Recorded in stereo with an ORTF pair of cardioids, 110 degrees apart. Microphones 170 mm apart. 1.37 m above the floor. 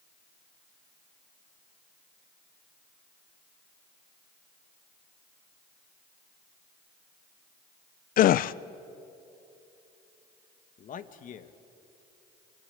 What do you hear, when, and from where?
8.2 s a gasp: 55° left, 0.6 m
10.8 s a man speaking: 50° left, 1.7 m